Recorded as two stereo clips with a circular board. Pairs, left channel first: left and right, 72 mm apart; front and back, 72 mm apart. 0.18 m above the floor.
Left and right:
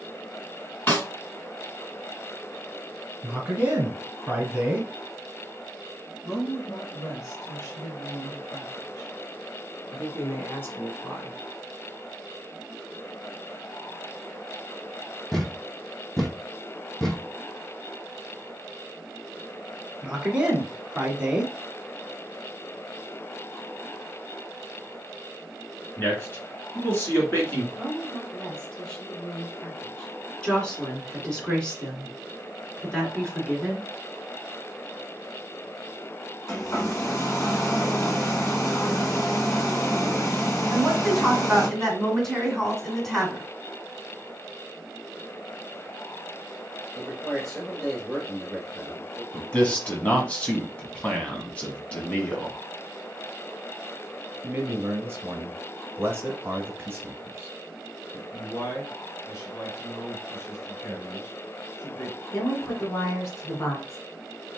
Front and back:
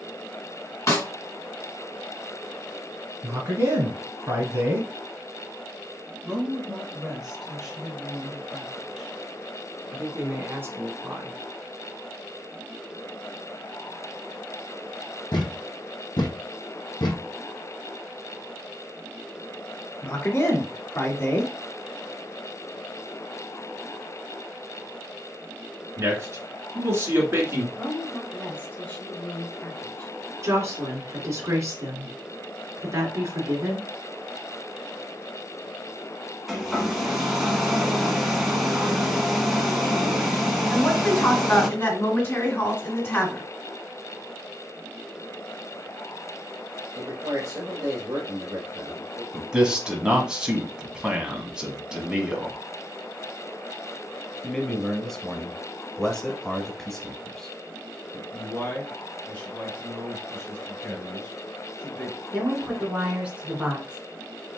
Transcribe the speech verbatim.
Knock again, cried they. One would not rest till she had made the effort. Anything they ask will fly. Knock again, cried they. Next, you will see a baking. One would not rest till she had made Carthage. Jocelyn had disgraced them. Could that be forgiven? And what did they talk about in that momentary halt in the tavern? It required several days' work in the Red Cloud. But this did not suit the plans of Delisle. He made me learn this morning, blessed are the peacemakers. And why, I should like to know, Sister Carriers, should they... Then we put the wires to the box.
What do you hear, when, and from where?
0.9 s a snare drum: 35° left, 1.8 m
3.2 s a man speaking: 145° right, 1.4 m
6.2 s a woman speaking: 95° left, 1.8 m
9.9 s a man speaking: 135° left, 1.5 m
15.3 s a thud: 5° left, 0.9 m
20.0 s a man speaking: 25° right, 1.3 m
26.0 s a man speaking: 140° left, 2.5 m
27.8 s a woman speaking: 25° left, 1.6 m
30.4 s a woman speaking: 165° left, 2.5 m
36.5 s a hair dryer: 100° left, 1.2 m
40.7 s a woman speaking: 15° left, 1.7 m
47.0 s a man speaking: 175° left, 2.5 m
49.3 s a man speaking: 125° left, 1.2 m
54.4 s a man speaking: 80° right, 1.2 m
58.3 s a man speaking: 55° left, 2 m
62.3 s a woman speaking: 110° left, 2 m